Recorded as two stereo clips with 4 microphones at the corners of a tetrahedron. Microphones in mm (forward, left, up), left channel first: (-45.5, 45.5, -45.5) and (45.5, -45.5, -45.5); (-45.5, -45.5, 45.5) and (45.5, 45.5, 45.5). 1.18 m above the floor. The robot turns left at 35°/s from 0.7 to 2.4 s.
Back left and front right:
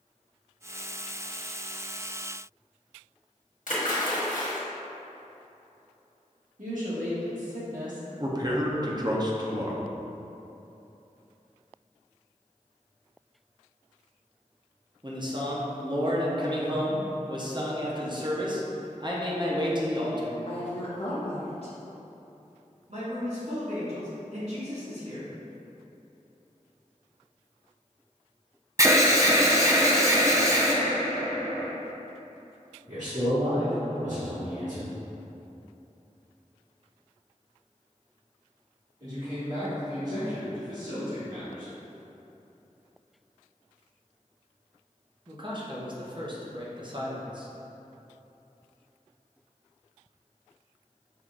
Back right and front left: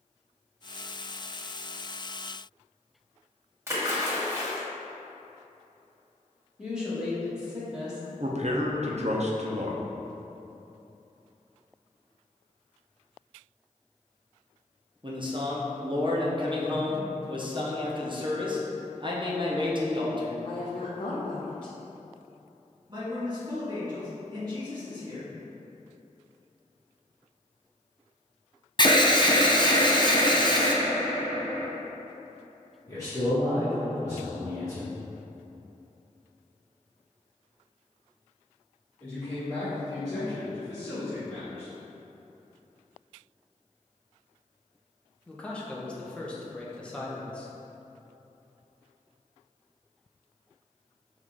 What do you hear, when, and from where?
3.7 s a splash: 115° left, 1.3 m
6.6 s a woman speaking: 40° right, 1.5 m
8.2 s a man speaking: 10° left, 0.6 m
15.0 s a man speaking: straight ahead, 0.7 m
20.4 s a woman speaking: 175° left, 0.5 m
22.9 s a man speaking: 15° right, 1.8 m
28.8 s an alarm: 95° right, 0.5 m
32.9 s a man speaking: 70° right, 1.6 m
39.0 s a man speaking: 60° right, 1.8 m
45.3 s a man speaking: 55° right, 0.7 m